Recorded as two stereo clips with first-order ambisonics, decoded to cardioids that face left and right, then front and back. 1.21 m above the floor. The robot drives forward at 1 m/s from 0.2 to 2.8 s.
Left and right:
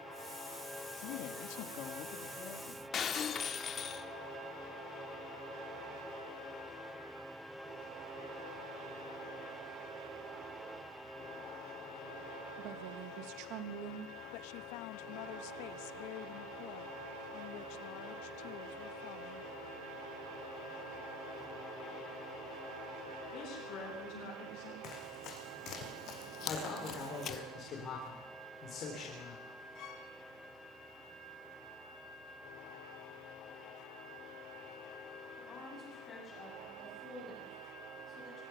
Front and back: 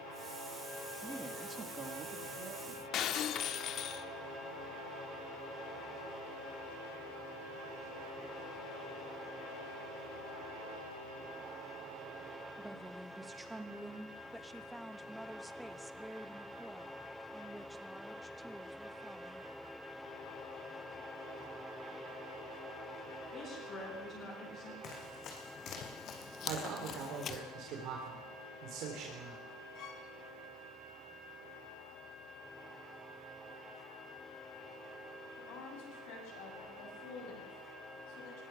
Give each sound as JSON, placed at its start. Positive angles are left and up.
{"t": 1.0, "sound": "a man speaking", "azimuth_deg": 90, "distance_m": 1.6}
{"t": 2.9, "sound": "breaking glass", "azimuth_deg": 40, "distance_m": 1.0}
{"t": 12.6, "sound": "a woman speaking", "azimuth_deg": -100, "distance_m": 1.8}
{"t": 14.3, "sound": "a woman speaking", "azimuth_deg": 95, "distance_m": 1.0}
{"t": 23.3, "sound": "a woman speaking", "azimuth_deg": 60, "distance_m": 8.5}
{"t": 24.8, "sound": "running footsteps", "azimuth_deg": 50, "distance_m": 5.0}
{"t": 26.4, "sound": "a man speaking", "azimuth_deg": 145, "distance_m": 3.5}
{"t": 29.8, "sound": "a violin", "azimuth_deg": 45, "distance_m": 2.5}
{"t": 35.4, "sound": "a woman speaking", "azimuth_deg": 20, "distance_m": 8.0}